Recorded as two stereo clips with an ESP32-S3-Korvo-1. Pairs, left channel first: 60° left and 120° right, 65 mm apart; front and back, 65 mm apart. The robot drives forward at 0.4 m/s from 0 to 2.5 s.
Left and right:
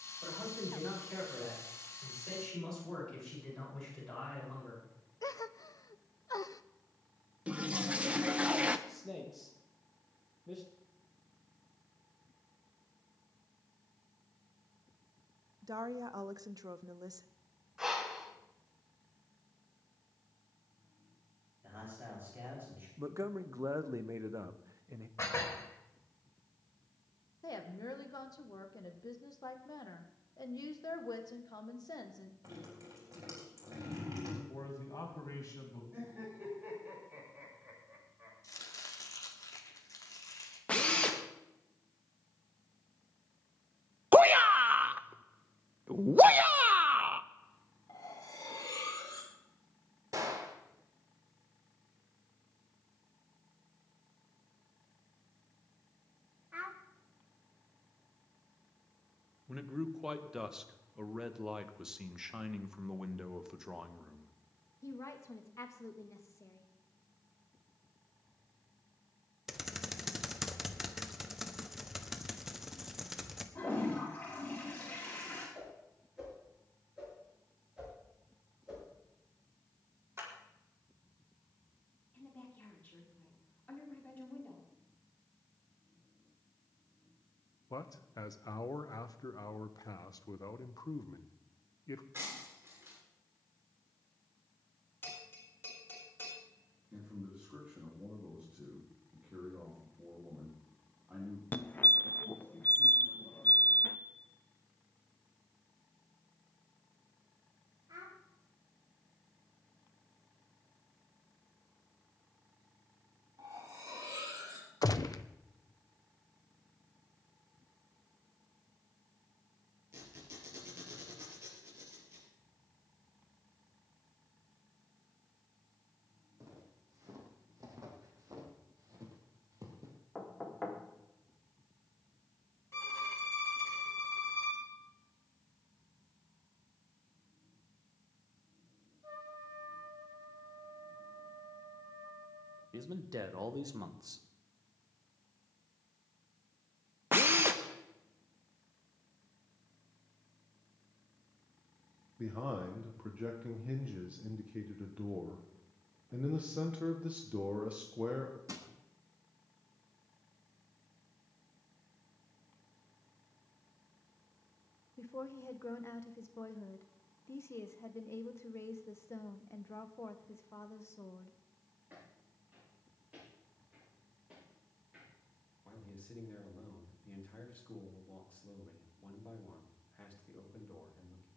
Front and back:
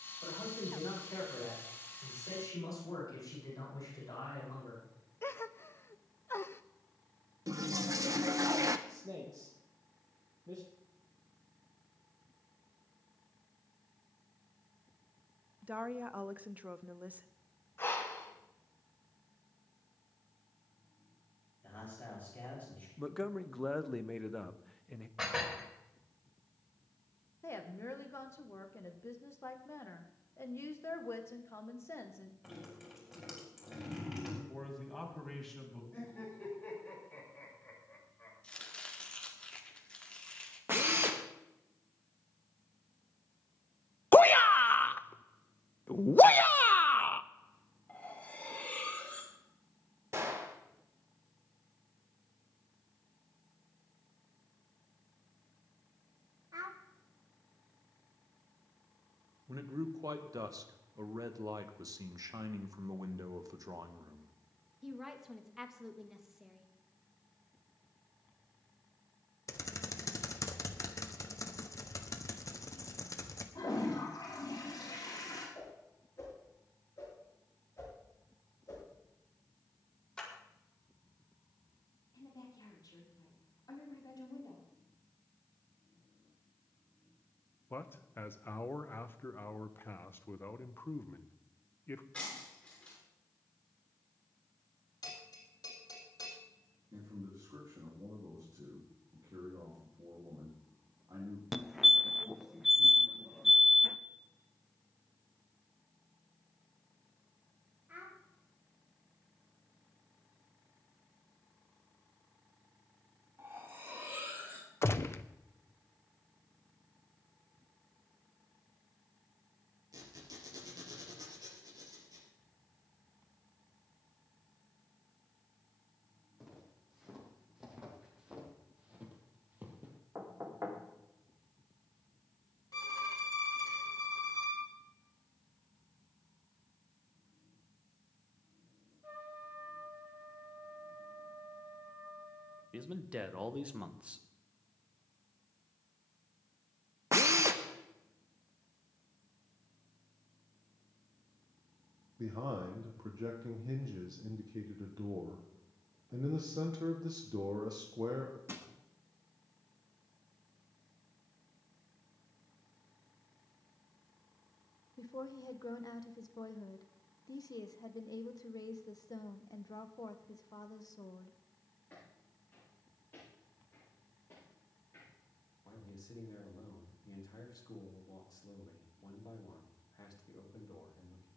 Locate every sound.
0.2 s a man speaking: 20° right, 8.5 m; by 4.8 s 25° right, 8 m
5.2 s a gasp: 45° left, 0.5 m
7.5 s a toilet flushing: 170° left, 0.9 m
8.9 s a man speaking: 150° left, 2.0 m
15.6 s a woman speaking: 115° right, 0.6 m
17.8 s breathing: 40° right, 2 m
21.6 s a man speaking: 65° right, 9 m
23.0 s a man speaking: 85° right, 0.8 m
25.2 s dishes clattering: 100° left, 4.5 m
27.4 s a woman speaking: 45° left, 1.7 m
32.4 s dripping: 95° right, 6.5 m
34.5 s a man speaking: 85° left, 4 m
35.9 s laughter: 65° right, 7 m
38.4 s chopping: 70° left, 1.9 m
40.7 s a drill: 130° left, 1.7 m
44.1 s a shout: 60° right, 0.5 m
47.9 s cutlery clinking: 65° left, 3.5 m
50.1 s a gunshot: 140° right, 2 m
56.5 s a child speaking: 170° left, 2.0 m
59.5 s a man speaking: 155° left, 1.3 m
64.8 s a woman speaking: 95° left, 2.0 m
69.5 s typing on a keyboard: 40° right, 1.2 m
73.5 s a toilet flushing: 5° right, 5.5 m
75.5 s a whoosh: 45° right, 9.5 m
80.2 s a clap: 75° right, 4 m
82.1 s a woman speaking: 10° right, 5.5 m
87.7 s a man speaking: 55° left, 1.0 m
92.1 s breaking glass: 70° right, 8 m
95.0 s a bell: 5° left, 5.5 m
96.9 s a man speaking: 170° left, 3.5 m
101.5 s a fire alarm: 100° left, 0.6 m
107.9 s a child speaking: 115° right, 4.5 m
113.4 s cutlery clinking: 130° right, 5.5 m
114.8 s a gunshot: 45° left, 0.7 m
119.9 s a squeak: 165° right, 5.5 m
126.4 s footsteps: 95° right, 5.5 m; by 129.9 s 125° right, 2.5 m
130.2 s knocking: 140° left, 3 m
132.7 s a violin: 15° left, 4 m
139.0 s a trumpet: 120° right, 2.5 m
142.7 s a man speaking: 110° right, 1.2 m
147.1 s a drill: 165° right, 0.9 m
152.2 s a man speaking: 170° left, 1.3 m
158.5 s crushing: 135° right, 1.5 m
165.0 s a woman speaking: 15° left, 1.1 m
171.9 s footsteps: 60° right, 9.5 m; by 175.1 s 45° right, 9 m
175.7 s a man speaking: 10° right, 3 m